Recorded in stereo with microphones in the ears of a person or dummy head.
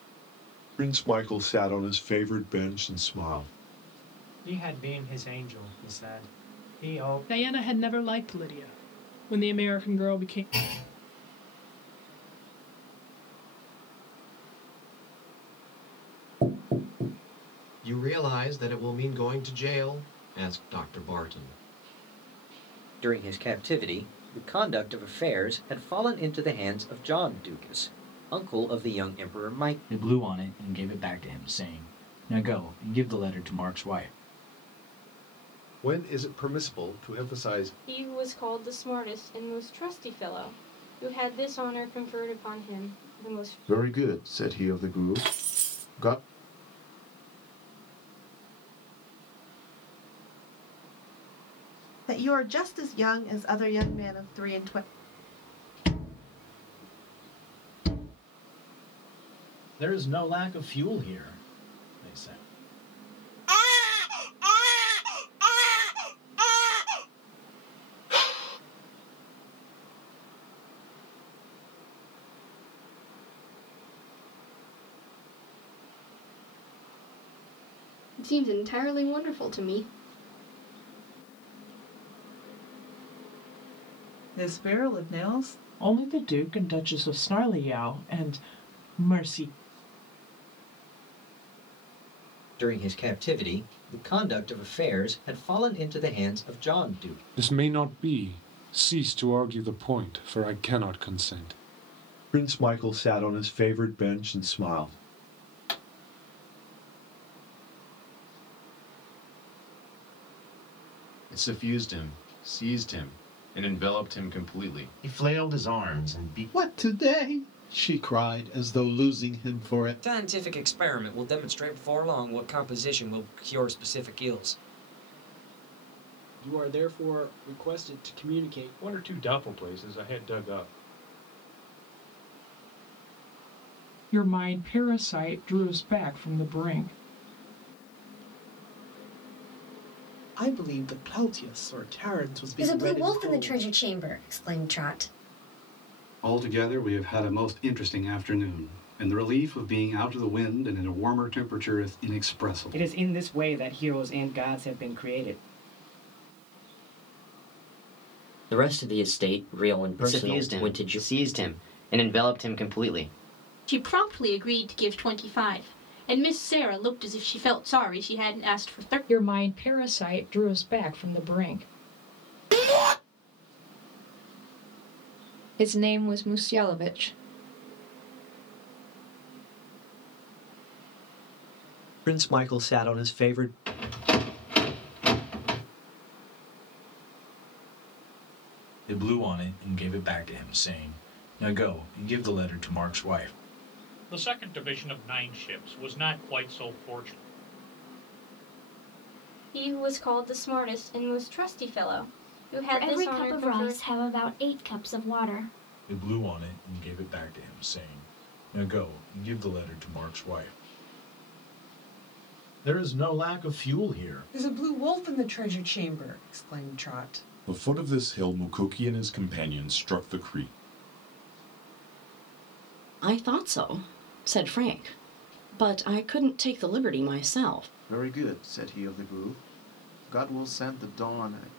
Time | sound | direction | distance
0.8 | a man speaking | 10° right (ahead or behind) | 1.0 m
4.5 | a man speaking | 70° left (ahead or behind) | 1.8 m
7.3 | a woman speaking | 40° left (ahead or behind) | 0.5 m
10.5 | a clunk | 40° left (ahead or behind) | 2.0 m
16.4 | knocking | 30° right (ahead or behind) | 0.6 m
17.8 | a man speaking | 65° left (ahead or behind) | 1.4 m
23.0 | a man speaking | 20° right (ahead or behind) | 0.8 m
29.9 | a man speaking | 5° left (ahead or behind) | 0.8 m
35.8 | a man speaking | 35° left (ahead or behind) | 0.9 m
37.9 | a woman speaking | 15° left (ahead or behind) | 1.2 m
43.7 | a man speaking | 20° left (ahead or behind) | 0.7 m
45.1 | keys jangling | 40° right (ahead or behind) | 0.7 m
52.1 | a woman speaking | 65° left (ahead or behind) | 1.0 m
53.8 | a thud | 30° left (ahead or behind) | 1.8 m
59.8 | a man speaking | 45° left (ahead or behind) | 1.1 m
63.5 | a baby crying | 20° right (ahead or behind) | 0.6 m
68.1 | breathing | 30° left (ahead or behind) | 1.3 m
78.2 | a woman speaking | 70° left (ahead or behind) | 1.5 m
84.4 | a woman speaking | 70° left (ahead or behind) | 1.0 m
85.8 | a woman speaking | 20° left (ahead or behind) | 1.1 m
92.6 | a man speaking | 85° left | 1.9 m
97.4 | a man speaking | 35° right (ahead or behind) | 0.5 m
102.3 | a man speaking | 40° left (ahead or behind) | 0.6 m
105.7 | a pop | 35° left (ahead or behind) | 1.8 m
111.3 | a man speaking | 65° left (ahead or behind) | 1.5 m
115.0 | a man speaking | 80° left | 1.8 m
116.5 | a man speaking | 15° left (ahead or behind) | 0.6 m
120.0 | a man speaking | 85° right | 0.8 m
126.4 | a man speaking | 75° right (ahead or behind) | 0.7 m
128.8 | a man speaking | 30° left (ahead or behind) | 1.2 m
134.1 | a woman speaking | 30° left (ahead or behind) | 1.7 m
140.4 | a woman speaking | 80° left | 1.5 m
142.6 | a woman speaking | 15° left (ahead or behind) | 1.3 m
146.2 | a man speaking | 65° left (ahead or behind) | 1.7 m
152.7 | a man speaking | 40° right (ahead or behind) | 0.9 m
158.5 | a man speaking | 35° left (ahead or behind) | 1.0 m
160.0 | a man speaking | 5° left (ahead or behind) | 0.9 m
163.7 | a woman speaking | 70° left (ahead or behind) | 1.5 m
169.1 | a woman speaking | 45° left (ahead or behind) | 1.2 m
172.5 | a shout | 35° right (ahead or behind) | 0.7 m
175.6 | a woman speaking | 55° right (ahead or behind) | 0.7 m
182.1 | a man speaking | 85° left | 0.8 m
183.7 | a rattle | 5° left (ahead or behind) | 0.9 m
188.9 | a man speaking | 60° left (ahead or behind) | 1.5 m
194.1 | a man speaking | centre (ahead or behind) | 1.2 m
199.5 | a woman speaking | 85° left | 1.6 m
202.7 | a woman speaking | 30° left (ahead or behind) | 1.5 m
205.9 | a man speaking | 90° left | 1.7 m
212.6 | a man speaking | 65° left (ahead or behind) | 1.5 m
214.3 | a woman speaking | 40° left (ahead or behind) | 1.5 m
217.5 | a man speaking | 25° right (ahead or behind) | 0.8 m
223.0 | a woman speaking | 50° right (ahead or behind) | 0.6 m
227.9 | a man speaking | 70° left (ahead or behind) | 1.0 m